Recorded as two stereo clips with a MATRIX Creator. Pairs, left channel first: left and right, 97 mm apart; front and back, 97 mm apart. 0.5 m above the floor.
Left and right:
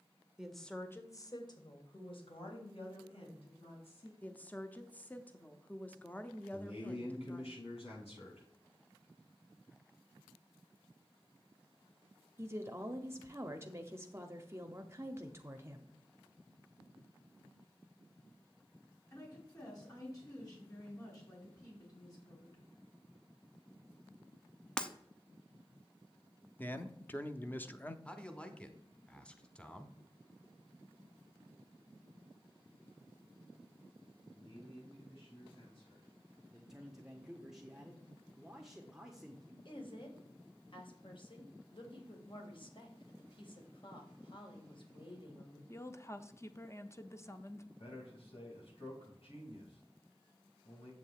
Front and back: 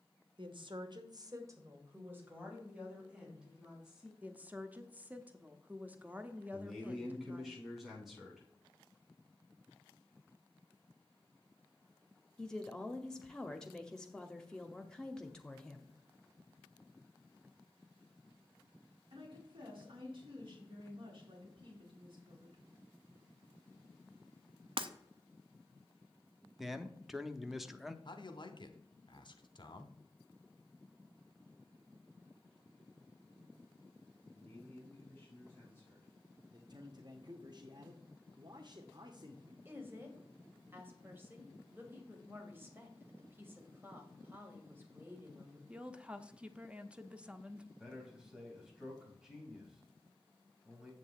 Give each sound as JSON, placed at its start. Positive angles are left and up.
{"t": 0.4, "sound": "a woman speaking", "azimuth_deg": -170, "distance_m": 1.4}
{"t": 4.2, "sound": "a woman speaking", "azimuth_deg": 135, "distance_m": 0.8}
{"t": 6.5, "sound": "a man speaking", "azimuth_deg": 90, "distance_m": 5.5}
{"t": 12.4, "sound": "a woman speaking", "azimuth_deg": -75, "distance_m": 0.8}
{"t": 19.1, "sound": "a woman speaking", "azimuth_deg": 145, "distance_m": 4.5}
{"t": 24.8, "sound": "breaking glass", "azimuth_deg": 170, "distance_m": 0.6}
{"t": 26.6, "sound": "a man speaking", "azimuth_deg": 95, "distance_m": 0.7}
{"t": 28.1, "sound": "a man speaking", "azimuth_deg": 15, "distance_m": 1.0}
{"t": 34.3, "sound": "a man speaking", "azimuth_deg": 65, "distance_m": 6.0}
{"t": 36.5, "sound": "a man speaking", "azimuth_deg": -175, "distance_m": 1.0}
{"t": 39.6, "sound": "a woman speaking", "azimuth_deg": 115, "distance_m": 2.5}
{"t": 45.7, "sound": "a woman speaking", "azimuth_deg": 110, "distance_m": 0.7}
{"t": 47.8, "sound": "a man speaking", "azimuth_deg": 95, "distance_m": 3.5}